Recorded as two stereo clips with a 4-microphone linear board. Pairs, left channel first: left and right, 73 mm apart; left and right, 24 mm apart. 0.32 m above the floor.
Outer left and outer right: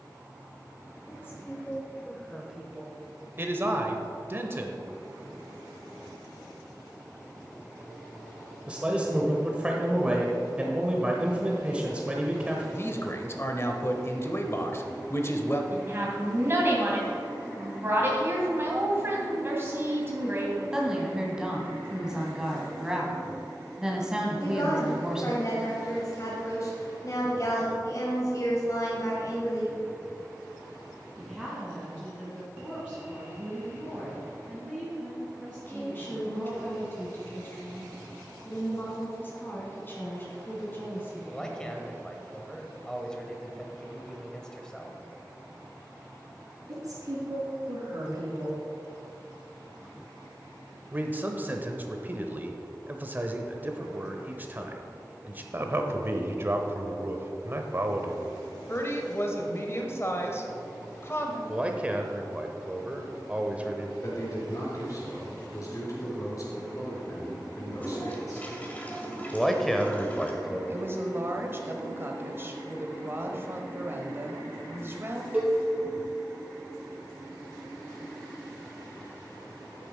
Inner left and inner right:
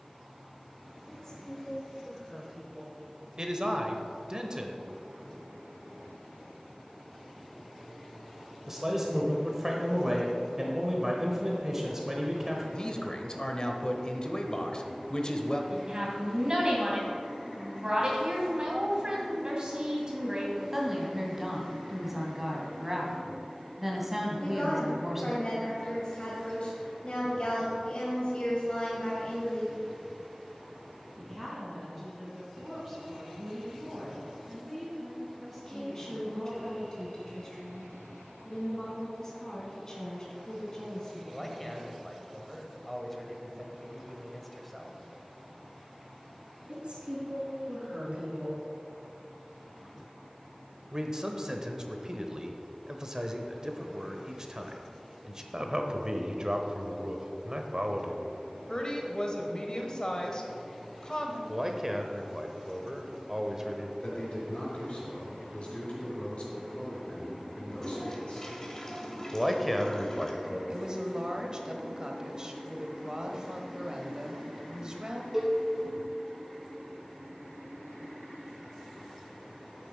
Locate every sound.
1.1 s a woman speaking: 30° left (ahead or behind), 2 m; by 3.0 s 20° right (ahead or behind), 1.5 m
3.4 s a man speaking: 30° right (ahead or behind), 1.0 m
8.7 s a man speaking: 15° right (ahead or behind), 1.1 m
12.7 s a man speaking: 35° left (ahead or behind), 1.0 m
15.7 s a woman speaking: 35° right (ahead or behind), 2.5 m
20.7 s a woman speaking: 10° right (ahead or behind), 2 m
24.4 s a woman speaking: 50° left (ahead or behind), 1.9 m
31.2 s a woman speaking: 5° right (ahead or behind), 3 m
35.6 s a woman speaking: 25° left (ahead or behind), 3 m
41.3 s a man speaking: 10° left (ahead or behind), 1.3 m
46.7 s a woman speaking: 50° right (ahead or behind), 3.5 m
50.9 s a man speaking: 25° right (ahead or behind), 0.9 m
55.5 s a man speaking: 35° right (ahead or behind), 1.0 m
58.7 s a woman speaking: 35° left (ahead or behind), 1.4 m
61.5 s a man speaking: 15° right (ahead or behind), 0.9 m
64.0 s a man speaking: 50° left (ahead or behind), 3.5 m
67.7 s a toilet flushing: 20° left (ahead or behind), 1.6 m
69.3 s a man speaking: 5° left (ahead or behind), 1.0 m
70.7 s a woman speaking: 30° right (ahead or behind), 1.2 m
75.3 s a cowbell: 20° right (ahead or behind), 2.5 m